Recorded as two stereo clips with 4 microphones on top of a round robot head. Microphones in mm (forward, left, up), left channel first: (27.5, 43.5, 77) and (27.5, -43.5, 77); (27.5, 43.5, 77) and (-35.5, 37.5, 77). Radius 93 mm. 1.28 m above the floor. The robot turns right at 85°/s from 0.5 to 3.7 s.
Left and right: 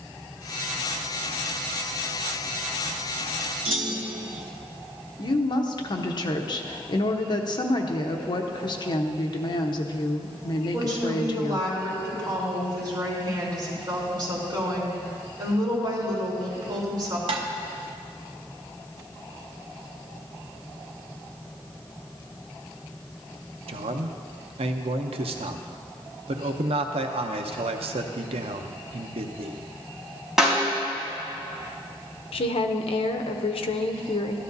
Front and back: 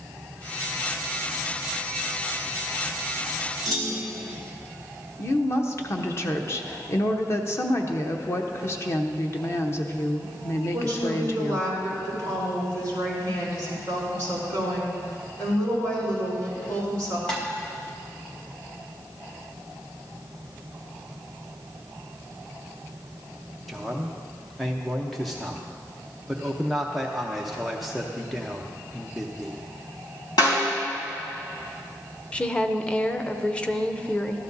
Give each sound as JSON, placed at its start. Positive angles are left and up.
{"t": 3.6, "sound": "a clunk", "azimuth_deg": -85, "distance_m": 1.2}
{"t": 5.2, "sound": "a woman speaking", "azimuth_deg": 50, "distance_m": 0.9}
{"t": 10.7, "sound": "a woman speaking", "azimuth_deg": -50, "distance_m": 3.5}
{"t": 17.3, "sound": "dishes clattering", "azimuth_deg": -75, "distance_m": 0.8}
{"t": 23.7, "sound": "a man speaking", "azimuth_deg": -85, "distance_m": 0.6}
{"t": 30.4, "sound": "a snare drum", "azimuth_deg": -5, "distance_m": 4.5}
{"t": 32.3, "sound": "a woman speaking", "azimuth_deg": 80, "distance_m": 0.7}